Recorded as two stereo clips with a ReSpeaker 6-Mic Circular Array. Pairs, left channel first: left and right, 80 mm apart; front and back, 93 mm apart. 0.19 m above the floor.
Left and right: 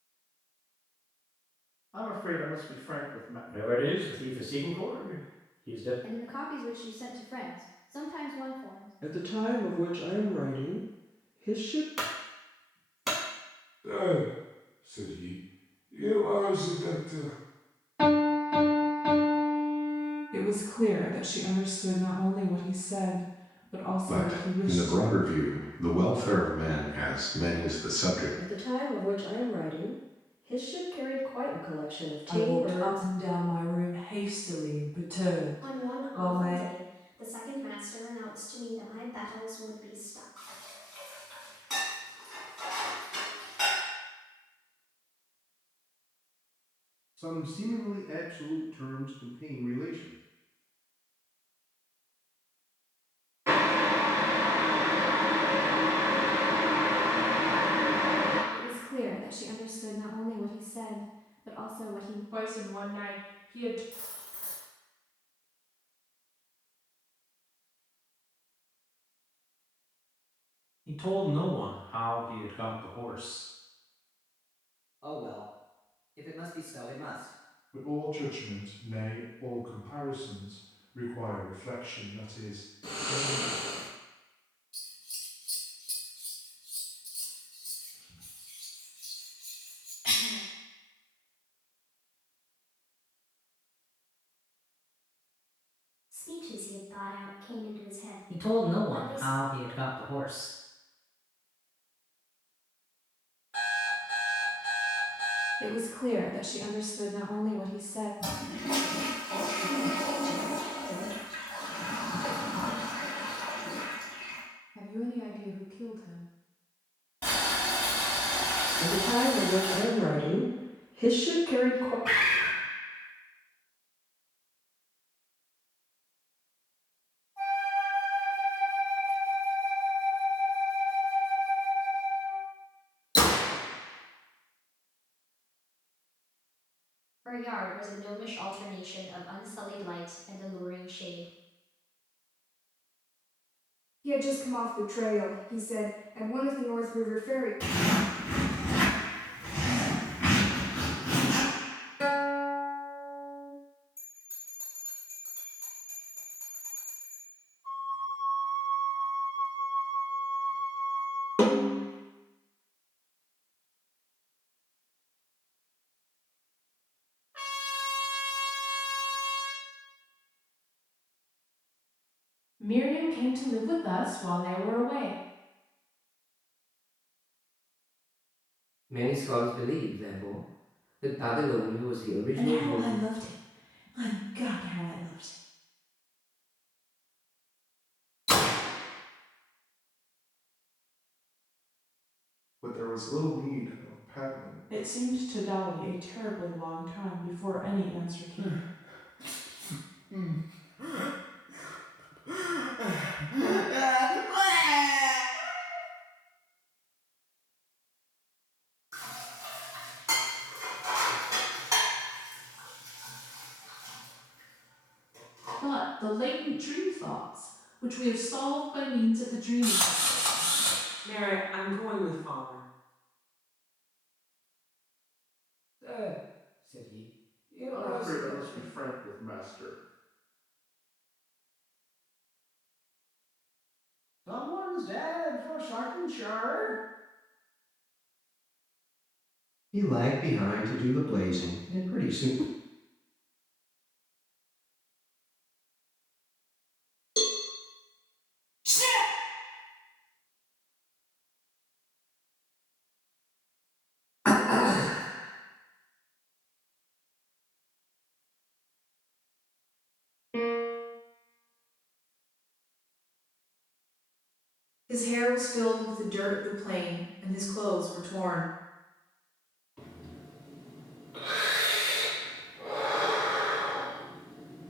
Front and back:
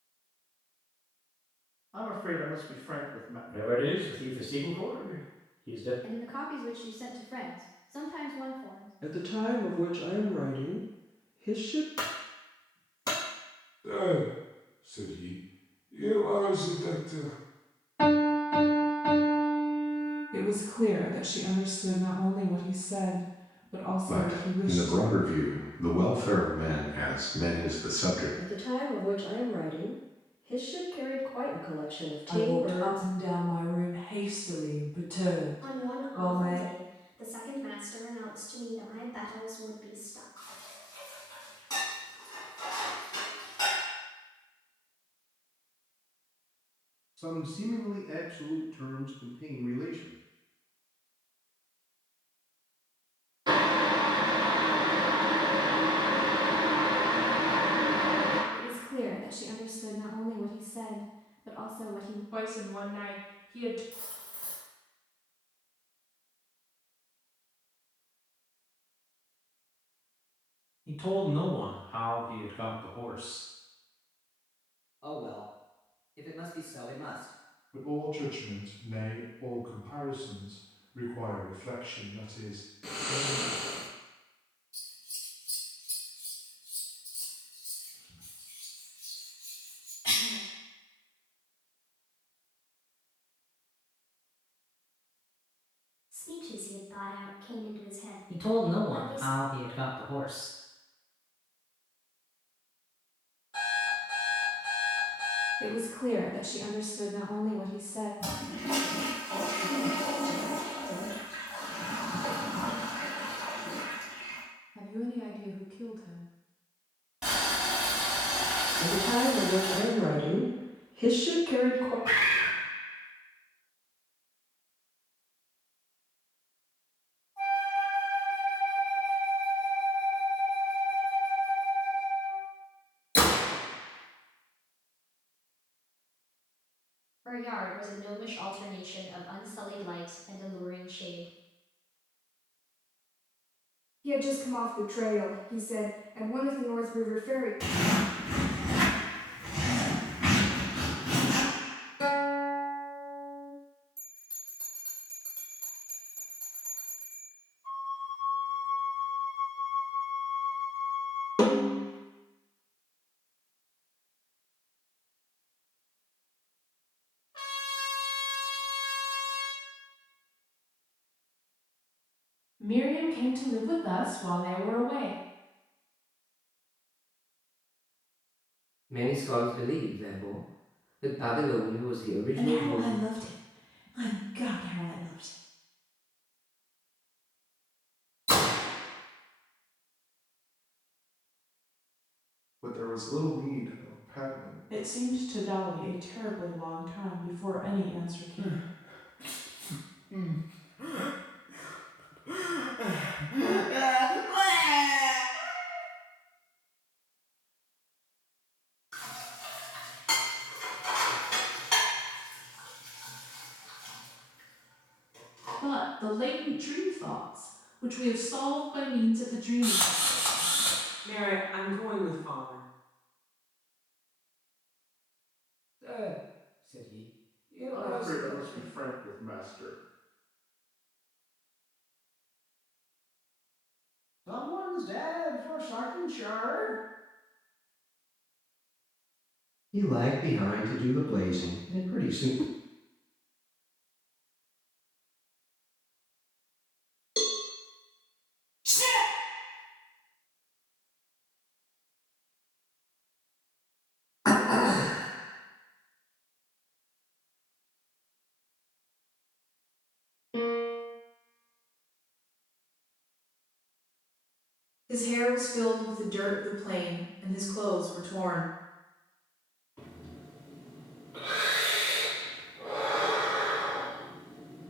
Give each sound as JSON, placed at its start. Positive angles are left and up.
{"t": 1.9, "sound": "a man speaking", "azimuth_deg": 95, "distance_m": 1.2}
{"t": 3.5, "sound": "a man speaking", "azimuth_deg": -25, "distance_m": 1.7}
{"t": 6.0, "sound": "a woman speaking", "azimuth_deg": 80, "distance_m": 1.4}
{"t": 9.0, "sound": "a woman speaking", "azimuth_deg": -100, "distance_m": 1.4}
{"t": 12.0, "sound": "a clunk", "azimuth_deg": 0, "distance_m": 0.9}
{"t": 13.8, "sound": "a man speaking", "azimuth_deg": -30, "distance_m": 2.0}
{"t": 18.0, "sound": "a piano", "azimuth_deg": -40, "distance_m": 1.5}
{"t": 20.3, "sound": "a woman speaking", "azimuth_deg": 155, "distance_m": 1.4}
{"t": 24.1, "sound": "a man speaking", "azimuth_deg": 20, "distance_m": 1.2}
{"t": 28.4, "sound": "a woman speaking", "azimuth_deg": -45, "distance_m": 1.1}
{"t": 32.3, "sound": "a woman speaking", "azimuth_deg": -50, "distance_m": 1.5}
{"t": 35.6, "sound": "a woman speaking", "azimuth_deg": -70, "distance_m": 1.3}
{"t": 40.4, "sound": "dishes clattering", "azimuth_deg": -5, "distance_m": 1.2}
{"t": 47.2, "sound": "a man speaking", "azimuth_deg": -95, "distance_m": 1.2}
{"t": 53.5, "sound": "boiling", "azimuth_deg": -145, "distance_m": 0.5}
{"t": 58.5, "sound": "a woman speaking", "azimuth_deg": 50, "distance_m": 1.1}
{"t": 62.3, "sound": "a woman speaking", "azimuth_deg": -80, "distance_m": 1.7}
{"t": 63.9, "sound": "cutlery clinking", "azimuth_deg": 155, "distance_m": 1.3}
{"t": 70.9, "sound": "a man speaking", "azimuth_deg": 30, "distance_m": 1.1}
{"t": 75.0, "sound": "a man speaking", "azimuth_deg": -55, "distance_m": 1.1}
{"t": 77.7, "sound": "a man speaking", "azimuth_deg": 110, "distance_m": 1.6}
{"t": 82.8, "sound": "snoring", "azimuth_deg": 90, "distance_m": 0.6}
{"t": 84.7, "sound": "scissors", "azimuth_deg": 165, "distance_m": 1.7}
{"t": 90.0, "sound": "a cough", "azimuth_deg": -30, "distance_m": 1.9}
{"t": 96.1, "sound": "a woman speaking", "azimuth_deg": 75, "distance_m": 1.6}
{"t": 98.3, "sound": "a man speaking", "azimuth_deg": 100, "distance_m": 2.0}
{"t": 103.5, "sound": "an alarm clock", "azimuth_deg": -25, "distance_m": 1.5}
{"t": 105.6, "sound": "a woman speaking", "azimuth_deg": -10, "distance_m": 1.2}
{"t": 108.2, "sound": "a toilet flushing", "azimuth_deg": 70, "distance_m": 1.3}
{"t": 114.8, "sound": "a woman speaking", "azimuth_deg": 75, "distance_m": 1.9}
{"t": 117.2, "sound": "boiling", "azimuth_deg": 100, "distance_m": 1.6}
{"t": 118.8, "sound": "a woman speaking", "azimuth_deg": 95, "distance_m": 1.4}
{"t": 122.0, "sound": "a bird", "azimuth_deg": 180, "distance_m": 0.8}
{"t": 127.4, "sound": "a flute", "azimuth_deg": 40, "distance_m": 1.7}
{"t": 133.2, "sound": "a gunshot", "azimuth_deg": 70, "distance_m": 0.7}
{"t": 137.2, "sound": "a woman speaking", "azimuth_deg": 0, "distance_m": 1.4}
{"t": 144.0, "sound": "a woman speaking", "azimuth_deg": 65, "distance_m": 1.3}
{"t": 147.6, "sound": "a zipper", "azimuth_deg": 100, "distance_m": 1.4}
{"t": 152.0, "sound": "a guitar", "azimuth_deg": -20, "distance_m": 1.6}
{"t": 154.0, "sound": "a bell", "azimuth_deg": 45, "distance_m": 1.3}
{"t": 157.6, "sound": "a flute", "azimuth_deg": -65, "distance_m": 1.2}
{"t": 161.4, "sound": "a snare drum", "azimuth_deg": 35, "distance_m": 1.1}
{"t": 167.3, "sound": "a trumpet", "azimuth_deg": -20, "distance_m": 0.5}
{"t": 172.6, "sound": "a woman speaking", "azimuth_deg": -35, "distance_m": 1.6}
{"t": 178.9, "sound": "a man speaking", "azimuth_deg": -55, "distance_m": 1.2}
{"t": 182.4, "sound": "a woman speaking", "azimuth_deg": -65, "distance_m": 1.8}
{"t": 188.3, "sound": "a gunshot", "azimuth_deg": 160, "distance_m": 1.9}
{"t": 192.6, "sound": "a man speaking", "azimuth_deg": 140, "distance_m": 1.1}
{"t": 194.7, "sound": "a woman speaking", "azimuth_deg": -115, "distance_m": 1.0}
{"t": 198.4, "sound": "crying", "azimuth_deg": -70, "distance_m": 0.6}
{"t": 205.3, "sound": "a cat meowing", "azimuth_deg": -45, "distance_m": 1.3}
{"t": 208.9, "sound": "dishes clattering", "azimuth_deg": -80, "distance_m": 0.9}
{"t": 215.6, "sound": "a woman speaking", "azimuth_deg": 125, "distance_m": 1.2}
{"t": 219.6, "sound": "a drill", "azimuth_deg": -45, "distance_m": 1.9}
{"t": 221.0, "sound": "a woman speaking", "azimuth_deg": -10, "distance_m": 1.9}
{"t": 225.8, "sound": "a man speaking", "azimuth_deg": 95, "distance_m": 1.4}
{"t": 227.7, "sound": "a man speaking", "azimuth_deg": 140, "distance_m": 1.6}
{"t": 234.3, "sound": "a man speaking", "azimuth_deg": -10, "distance_m": 1.0}
{"t": 239.7, "sound": "a man speaking", "azimuth_deg": 10, "distance_m": 1.4}
{"t": 242.4, "sound": "a whoosh", "azimuth_deg": -65, "distance_m": 0.7}
{"t": 247.2, "sound": "a cowbell", "azimuth_deg": 105, "distance_m": 0.6}
{"t": 248.7, "sound": "a shout", "azimuth_deg": 50, "distance_m": 1.6}
{"t": 254.2, "sound": "throat clearing", "azimuth_deg": 25, "distance_m": 0.9}
{"t": 260.3, "sound": "a piano", "azimuth_deg": 25, "distance_m": 0.6}
{"t": 264.9, "sound": "a woman speaking", "azimuth_deg": -10, "distance_m": 2.0}
{"t": 269.8, "sound": "breathing", "azimuth_deg": -5, "distance_m": 1.6}